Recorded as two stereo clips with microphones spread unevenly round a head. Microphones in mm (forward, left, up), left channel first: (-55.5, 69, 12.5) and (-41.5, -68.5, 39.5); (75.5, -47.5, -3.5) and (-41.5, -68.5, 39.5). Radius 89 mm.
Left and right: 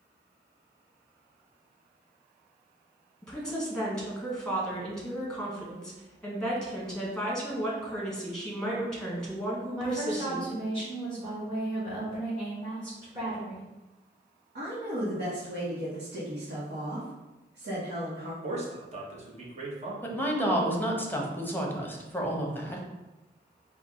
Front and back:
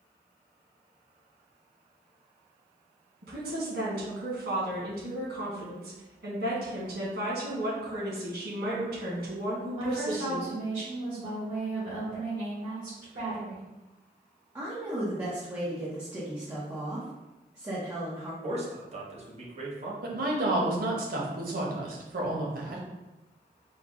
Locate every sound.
3.2 s a woman speaking: 175° left, 1.5 m
9.7 s a woman speaking: 155° right, 1.8 m
14.6 s a woman speaking: 105° right, 1.2 m
18.4 s a man speaking: 130° right, 1.4 m
20.0 s a woman speaking: 175° left, 1.0 m